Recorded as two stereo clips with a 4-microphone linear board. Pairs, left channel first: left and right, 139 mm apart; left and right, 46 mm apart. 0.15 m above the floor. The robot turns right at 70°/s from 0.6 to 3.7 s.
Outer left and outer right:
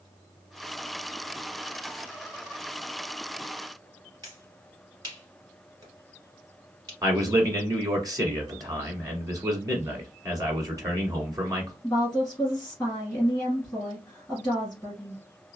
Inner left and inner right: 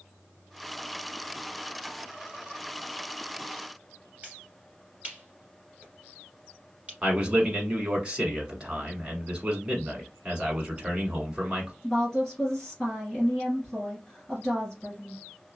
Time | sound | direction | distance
4.2 | a finger snap | 30° right (ahead or behind) | 1.8 m
7.0 | a man speaking | 25° right (ahead or behind) | 1.1 m
11.8 | a woman speaking | 10° left (ahead or behind) | 1.7 m